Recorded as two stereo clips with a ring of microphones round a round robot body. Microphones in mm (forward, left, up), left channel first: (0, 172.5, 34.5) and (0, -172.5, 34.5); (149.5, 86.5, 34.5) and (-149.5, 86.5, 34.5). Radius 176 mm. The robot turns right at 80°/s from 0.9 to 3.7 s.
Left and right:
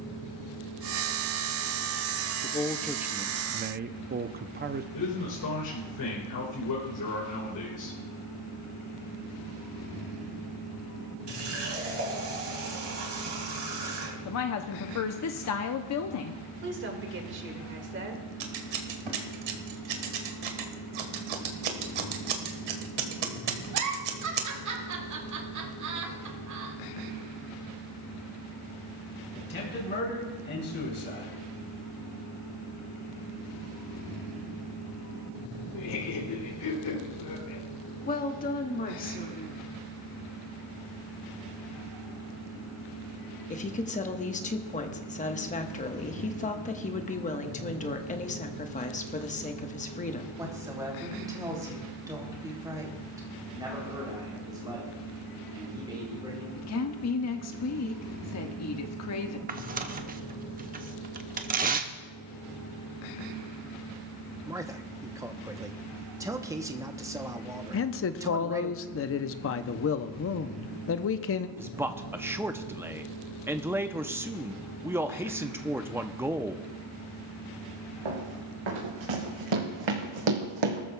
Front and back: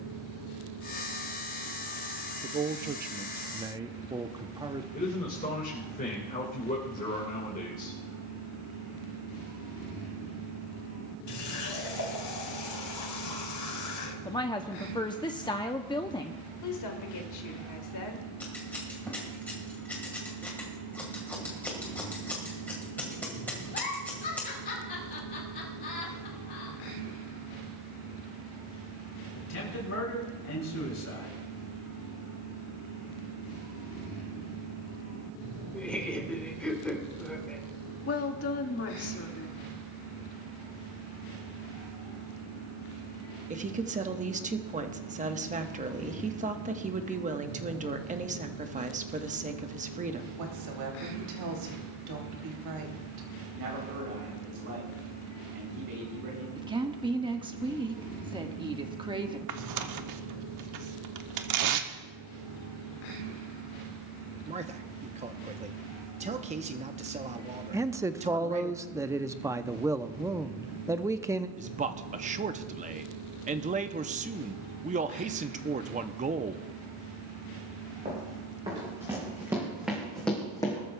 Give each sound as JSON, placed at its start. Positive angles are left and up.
{"t": 2.4, "sound": "a man speaking", "azimuth_deg": 140, "distance_m": 0.6}
{"t": 4.9, "sound": "a man speaking", "azimuth_deg": 60, "distance_m": 3.0}
{"t": 11.3, "sound": "a running tap", "azimuth_deg": -40, "distance_m": 3.0}
{"t": 14.2, "sound": "a woman speaking", "azimuth_deg": 70, "distance_m": 0.7}
{"t": 16.6, "sound": "a woman speaking", "azimuth_deg": -35, "distance_m": 2.0}
{"t": 18.4, "sound": "scissors", "azimuth_deg": -85, "distance_m": 1.6}
{"t": 23.7, "sound": "a giggle", "azimuth_deg": -60, "distance_m": 2.0}
{"t": 29.4, "sound": "a man speaking", "azimuth_deg": 30, "distance_m": 3.5}
{"t": 35.7, "sound": "laughter", "azimuth_deg": 85, "distance_m": 2.5}
{"t": 38.1, "sound": "a woman speaking", "azimuth_deg": 30, "distance_m": 1.7}
{"t": 43.5, "sound": "a woman speaking", "azimuth_deg": 140, "distance_m": 1.1}
{"t": 50.4, "sound": "a woman speaking", "azimuth_deg": -170, "distance_m": 3.0}
{"t": 53.5, "sound": "a man speaking", "azimuth_deg": -170, "distance_m": 6.0}
{"t": 56.5, "sound": "a woman speaking", "azimuth_deg": 110, "distance_m": 1.4}
{"t": 59.5, "sound": "tearing paper", "azimuth_deg": -155, "distance_m": 0.9}
{"t": 64.5, "sound": "a man speaking", "azimuth_deg": -160, "distance_m": 0.8}
{"t": 67.7, "sound": "a man speaking", "azimuth_deg": 105, "distance_m": 0.7}
{"t": 71.6, "sound": "a man speaking", "azimuth_deg": -165, "distance_m": 0.6}
{"t": 78.0, "sound": "running footsteps", "azimuth_deg": -105, "distance_m": 4.5}